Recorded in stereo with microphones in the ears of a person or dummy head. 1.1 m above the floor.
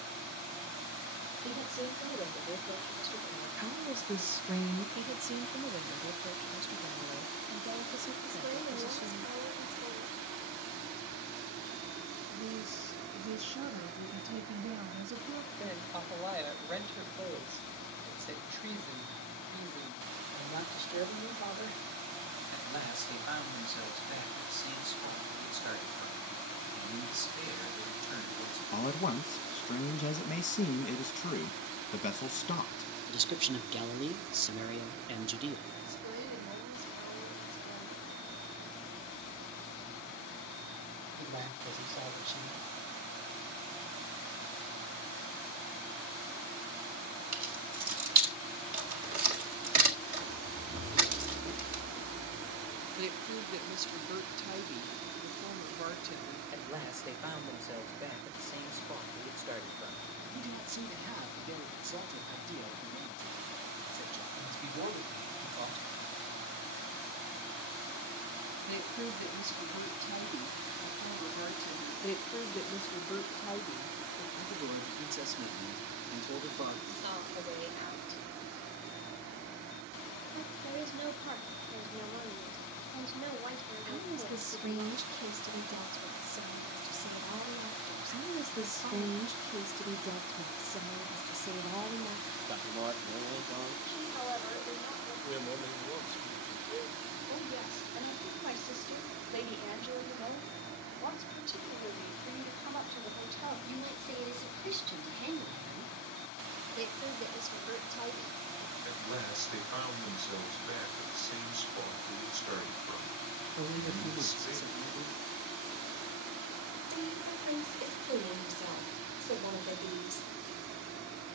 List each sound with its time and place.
1.4 s a woman speaking: 25° right (ahead or behind), 3 m; by 3.5 s 40° right (ahead or behind), 5.5 m
3.6 s a woman speaking: 10° right (ahead or behind), 1.4 m
5.0 s a woman speaking: 30° right (ahead or behind), 0.7 m
8.2 s a woman speaking: 35° right (ahead or behind), 1.7 m
12.3 s a woman speaking: 30° right (ahead or behind), 1.7 m
15.6 s a woman speaking: 10° right (ahead or behind), 1.9 m
20.4 s a man speaking: 50° right (ahead or behind), 4.5 m
22.5 s a man speaking: 80° right, 7 m
28.7 s a man speaking: 40° left (ahead or behind), 0.9 m
33.1 s a man speaking: 25° right (ahead or behind), 0.9 m
35.8 s a woman speaking: 55° right (ahead or behind), 4.5 m
41.2 s a man speaking: 45° right (ahead or behind), 5 m
47.3 s keys jangling: 40° right (ahead or behind), 1.6 m
53.0 s a woman speaking: 45° right (ahead or behind), 0.6 m
56.5 s a man speaking: 10° right (ahead or behind), 1.3 m
60.3 s a man speaking: 50° right (ahead or behind), 2 m
64.4 s a man speaking: 50° right (ahead or behind), 5.5 m
68.7 s a woman speaking: 70° right (ahead or behind), 6.5 m
72.0 s a woman speaking: 10° left (ahead or behind), 0.6 m
74.3 s a man speaking: 75° right (ahead or behind), 2 m
76.9 s a woman speaking: 40° right (ahead or behind), 5.5 m
80.3 s a woman speaking: 30° right (ahead or behind), 2.5 m
83.8 s a woman speaking: 55° right (ahead or behind), 3 m
88.1 s a woman speaking: 10° right (ahead or behind), 1.1 m
92.5 s a man speaking: 20° right (ahead or behind), 0.7 m
93.8 s a woman speaking: 20° right (ahead or behind), 4 m
95.2 s a man speaking: 10° right (ahead or behind), 1.7 m
97.3 s a woman speaking: 45° right (ahead or behind), 5.5 m
103.7 s a woman speaking: 60° right (ahead or behind), 6.5 m
106.7 s a woman speaking: 90° right, 3.5 m
108.8 s a man speaking: 85° right, 5.5 m
113.6 s a man speaking: 65° right (ahead or behind), 1.3 m
116.9 s a woman speaking: 85° right, 6 m